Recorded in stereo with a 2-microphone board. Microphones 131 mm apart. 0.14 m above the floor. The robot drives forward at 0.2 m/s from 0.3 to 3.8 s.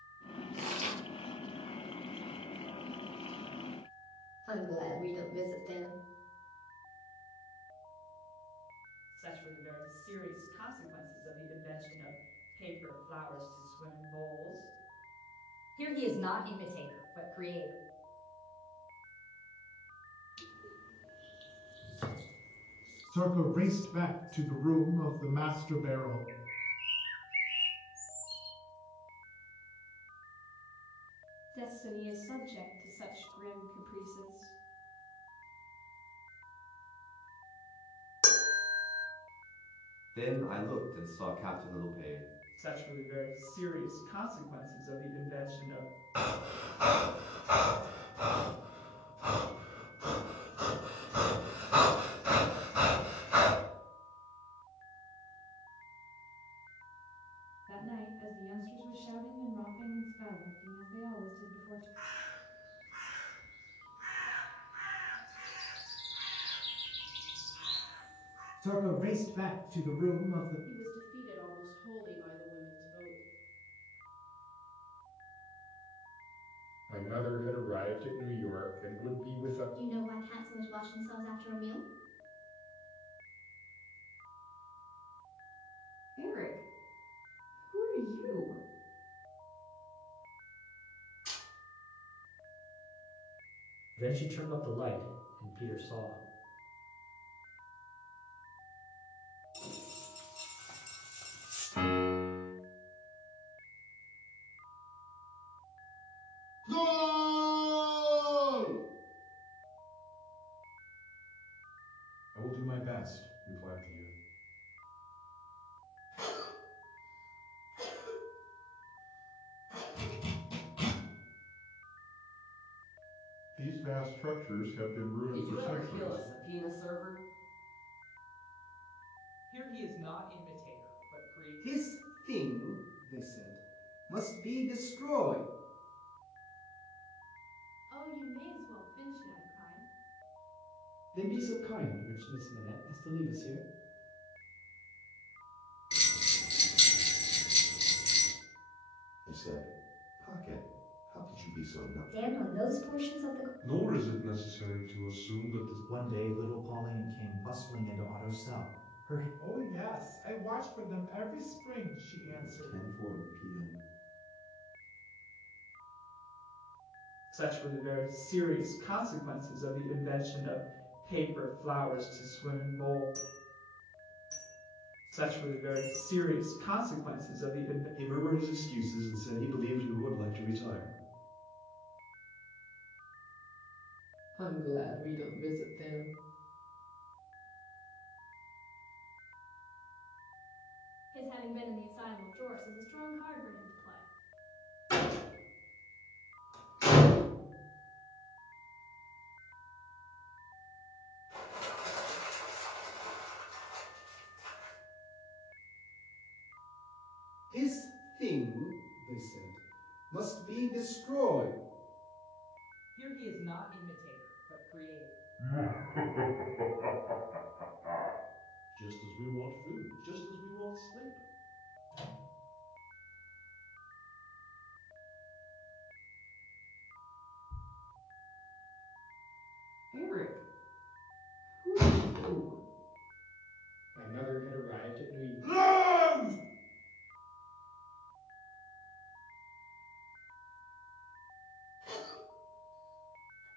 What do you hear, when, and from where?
0.6 s a pop: 65° right (ahead or behind), 0.8 m; by 1.0 s 60° right (ahead or behind), 0.8 m
4.5 s a woman speaking: 5° left (ahead or behind), 1.3 m
9.2 s a woman speaking: centre (ahead or behind), 1.5 m
15.8 s a woman speaking: 15° left (ahead or behind), 1.0 m
20.4 s crushing: 5° left (ahead or behind), 0.8 m
23.1 s a man speaking: 5° left (ahead or behind), 1.1 m
26.3 s a bird: 20° left (ahead or behind), 0.7 m
31.5 s a woman speaking: 30° left (ahead or behind), 2.0 m
38.2 s a bell: 20° left (ahead or behind), 0.6 m
40.2 s a man speaking: 10° left (ahead or behind), 1.0 m
42.6 s a woman speaking: 25° left (ahead or behind), 1.2 m
46.1 s breathing: 10° right (ahead or behind), 0.8 m
57.7 s a woman speaking: 40° left (ahead or behind), 1.9 m
62.0 s a bird: 40° right (ahead or behind), 1.0 m
68.6 s a man speaking: 20° right (ahead or behind), 1.2 m
70.7 s a woman speaking: 20° right (ahead or behind), 1.6 m
76.9 s a man speaking: 40° left (ahead or behind), 1.7 m
79.8 s a woman speaking: 20° left (ahead or behind), 1.6 m
86.2 s a woman speaking: 25° right (ahead or behind), 2.0 m
91.2 s a camera shutter: 10° left (ahead or behind), 1.4 m
94.0 s a man speaking: 20° left (ahead or behind), 1.1 m
99.5 s a dropped coin: 85° left, 1.4 m
101.8 s a piano: 25° right (ahead or behind), 1.9 m
106.7 s a shout: 35° left (ahead or behind), 1.9 m
112.3 s a man speaking: 35° left (ahead or behind), 1.7 m
116.2 s a cough: 20° left (ahead or behind), 1.1 m
120.0 s a zipper: 40° left (ahead or behind), 0.7 m
123.6 s a man speaking: 15° left (ahead or behind), 1.1 m
125.3 s a woman speaking: 20° left (ahead or behind), 1.2 m
129.5 s a woman speaking: 5° left (ahead or behind), 1.3 m
131.6 s a man speaking: 15° left (ahead or behind), 1.2 m
137.9 s a woman speaking: centre (ahead or behind), 1.6 m
141.1 s a man speaking: 15° left (ahead or behind), 1.8 m
145.9 s a bell: 50° left (ahead or behind), 0.7 m
149.3 s a man speaking: 15° left (ahead or behind), 1.9 m
152.1 s a woman speaking: 5° left (ahead or behind), 1.4 m
153.6 s a man speaking: 5° right (ahead or behind), 1.8 m
155.9 s a man speaking: 30° left (ahead or behind), 1.2 m
159.4 s a woman speaking: 45° left (ahead or behind), 1.7 m
162.3 s a man speaking: 15° left (ahead or behind), 2.0 m
167.3 s a woman speaking: 25° left (ahead or behind), 1.2 m
173.2 s a dropped coin: 40° left (ahead or behind), 1.3 m
175.1 s a woman speaking: 25° left (ahead or behind), 1.3 m
178.0 s a man speaking: centre (ahead or behind), 1.7 m
184.4 s a woman speaking: 15° left (ahead or behind), 1.2 m
191.1 s a woman speaking: 20° left (ahead or behind), 1.2 m
194.9 s a door slam: 25° left (ahead or behind), 1.0 m
201.3 s crushing: 55° left (ahead or behind), 1.2 m
207.5 s a man speaking: 55° left (ahead or behind), 1.9 m
213.0 s a woman speaking: 10° left (ahead or behind), 1.1 m
215.4 s laughter: 25° right (ahead or behind), 1.4 m
218.8 s a man speaking: 15° left (ahead or behind), 1.8 m
221.9 s a microwave: 30° left (ahead or behind), 1.5 m
227.5 s a thud: 55° left (ahead or behind), 0.6 m
229.9 s a woman speaking: 20° right (ahead or behind), 1.3 m
231.8 s a thud: 20° right (ahead or behind), 0.7 m
233.9 s a man speaking: 50° left (ahead or behind), 1.8 m
235.4 s a shout: 35° left (ahead or behind), 1.4 m
241.8 s a cough: 35° left (ahead or behind), 2.0 m